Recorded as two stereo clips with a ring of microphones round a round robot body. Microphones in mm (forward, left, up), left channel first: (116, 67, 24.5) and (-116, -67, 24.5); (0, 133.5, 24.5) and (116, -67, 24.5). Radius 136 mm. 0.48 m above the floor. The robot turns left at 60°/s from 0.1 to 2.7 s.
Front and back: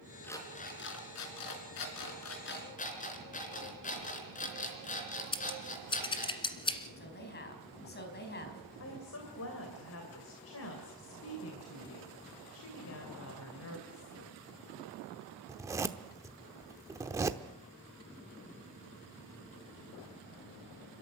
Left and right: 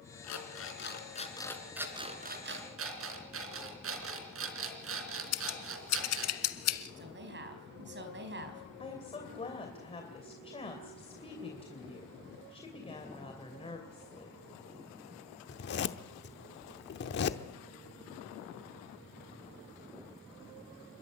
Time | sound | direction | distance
0.2 | an alarm clock | 115° left | 3.5 m
5.3 | scissors | 105° left | 1.5 m
7.0 | a woman speaking | 20° right | 4.5 m
8.8 | a woman speaking | 55° left | 3 m
15.5 | a zipper | 135° left | 0.9 m